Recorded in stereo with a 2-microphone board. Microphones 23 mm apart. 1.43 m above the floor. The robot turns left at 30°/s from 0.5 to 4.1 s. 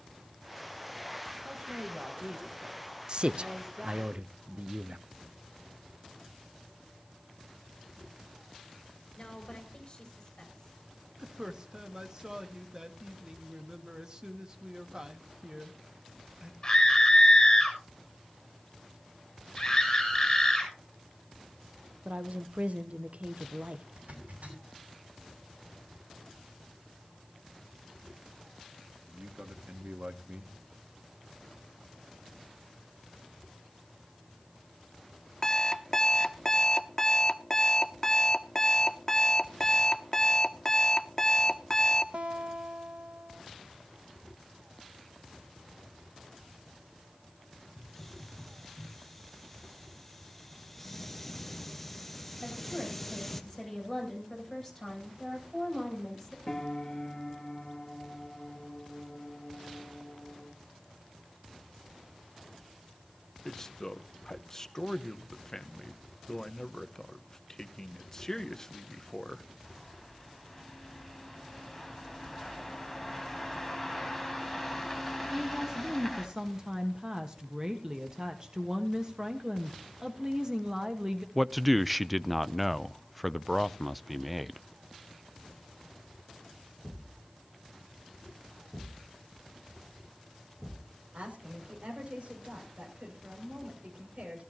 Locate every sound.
1.4 s a woman speaking: 95° right, 1.7 m; by 4.1 s 170° right, 1.7 m
3.1 s a man speaking: 40° right (ahead or behind), 0.5 m; by 5.0 s 55° right (ahead or behind), 0.5 m
9.2 s a woman speaking: 35° left (ahead or behind), 5 m
11.2 s a man speaking: 30° right (ahead or behind), 1.9 m
16.6 s a scream: 30° left (ahead or behind), 7 m
22.1 s a woman speaking: 70° right (ahead or behind), 0.8 m
24.0 s a zipper: 85° right, 7 m
29.1 s a man speaking: 65° right (ahead or behind), 2.0 m
35.4 s an alarm clock: 20° left (ahead or behind), 1.0 m
42.1 s a guitar: 65° right (ahead or behind), 1.8 m
47.8 s a hiss: 10° left (ahead or behind), 1.2 m
52.4 s a woman speaking: 10° left (ahead or behind), 8 m
56.5 s a piano: 25° left (ahead or behind), 1.9 m
63.5 s a man speaking: 20° left (ahead or behind), 1.0 m
69.6 s a bird: 5° left (ahead or behind), 4 m
75.3 s a woman speaking: 30° right (ahead or behind), 1.4 m
81.3 s a man speaking: centre (ahead or behind), 0.5 m
86.8 s a thud: 20° right (ahead or behind), 8 m
91.1 s a woman speaking: 65° right (ahead or behind), 6.5 m